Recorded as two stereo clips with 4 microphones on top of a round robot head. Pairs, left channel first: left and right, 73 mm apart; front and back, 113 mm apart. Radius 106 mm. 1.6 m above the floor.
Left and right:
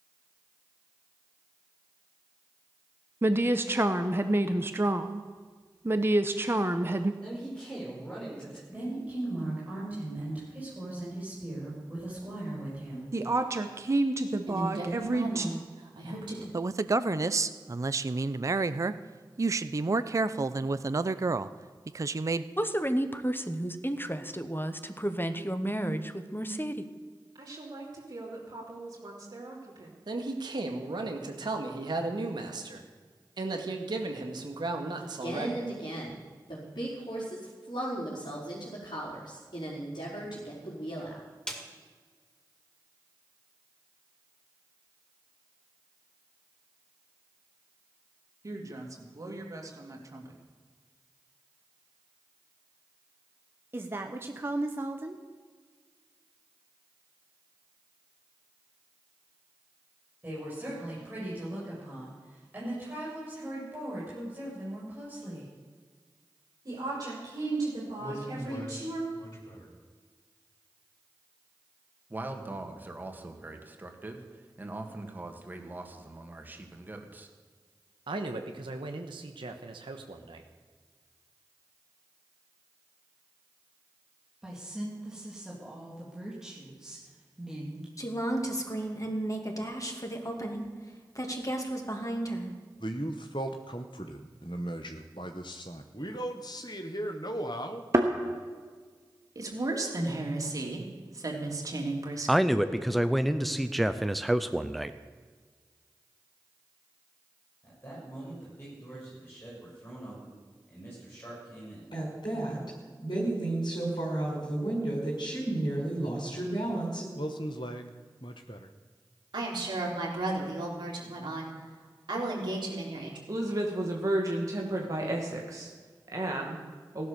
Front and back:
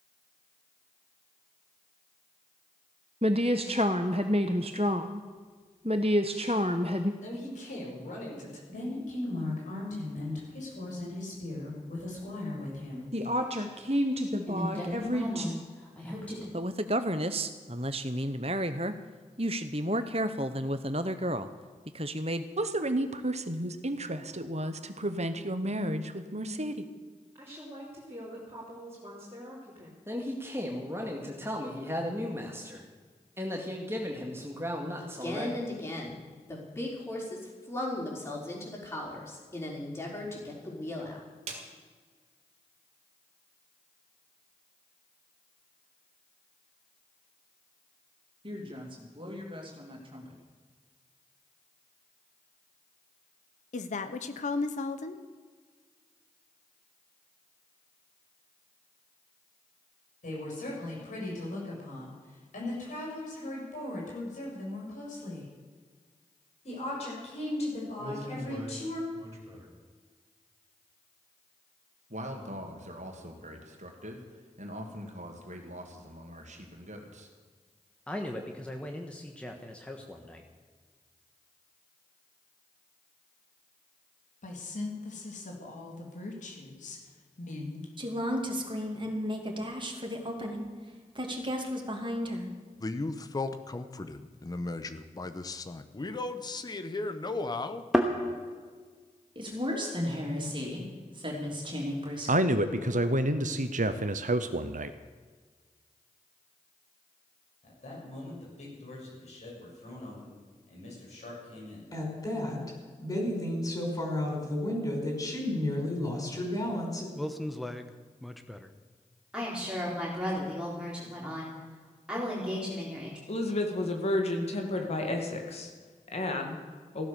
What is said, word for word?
Medea's charm had made him strong. Medea's charm had... Then he came running to... T then King Mark armed him and took his horse and his spear, with a squire with him. The otter came to the bog every day. But with a governess, unless you mean to marry her, you should be more careful than with another girl, because you made... Was there any person whose interest it was to prevent your marriage with Mercedes? I shall like to feel that Papa was once their occupant. Then he came running to tell me he had a new master, and that he had given him some ground nuts already. Again and again, the big horses flung themselves into the collars in an endeavor to get the wheel out. Here, Johnson, blow your best on that trumpet. Is that what you call Miss Alden? They were certainly pretty to look upon, and the travelers hurried forward to observe them more closely. The otter came to the bog every two or... Much better. Wild dogs are also very destructive, and often cause great losses among our sheep and goats. I knew it because I went in to see Jeff in his house one night. By synthesis of all the virtues, Min... She longed to scream and make a dash for the opening that she guessed was behind her. The youth felt comforted in a measure by this sight. We don't see it here nohow. It's worse than heresy, said Miss Channing briskly. I knew it because I went in to see Jeff in his house one night. At that moment, the big doors of the shed were thrown open, and Mister Sharp came in. At that, Betty leaned so far out of the window that she nearly lost her balance. Wilson's leg, much better. I am sure of my brother, the old merchant went on. I will engage him in your interest. Elizabeth was a virgin tempered by Essex. Anne, a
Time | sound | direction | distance
3.2 | a woman speaking | 135° right | 0.6 m
7.2 | a man speaking | 10° left | 5.5 m
8.7 | a woman speaking | 15° right | 7 m
13.1 | a woman speaking | 135° right | 0.8 m
14.5 | a woman speaking | 80° right | 4.5 m
16.5 | a man speaking | 135° right | 0.6 m
22.6 | a woman speaking | 155° left | 1.1 m
27.4 | a woman speaking | 110° right | 3.5 m
30.1 | a man speaking | 105° right | 1.9 m
35.0 | a woman speaking | 60° left | 4.5 m
41.5 | a snare drum | 165° left | 1.8 m
48.4 | a woman speaking | 130° right | 3 m
53.7 | a woman speaking | 25° right | 1.0 m
60.2 | a woman speaking | 15° right | 7.5 m
66.7 | a woman speaking | 40° right | 6 m
68.0 | a man speaking | 120° left | 4 m
72.1 | a man speaking | 155° right | 2 m
78.1 | a man speaking | 85° right | 1.2 m
84.4 | a woman speaking | 5° right | 3 m
88.0 | a woman speaking | 130° left | 2.5 m
92.8 | a man speaking | 55° left | 0.9 m
95.9 | a man speaking | 55° left | 1.2 m
97.9 | a thud | 95° right | 0.9 m
99.3 | a woman speaking | 130° right | 3 m
102.3 | a man speaking | straight behind | 0.6 m
107.6 | a man speaking | 25° left | 7 m
111.9 | a woman speaking | 60° left | 5.5 m
117.2 | a man speaking | 90° left | 0.8 m
119.3 | a woman speaking | 100° right | 4 m
123.3 | a woman speaking | 35° right | 2 m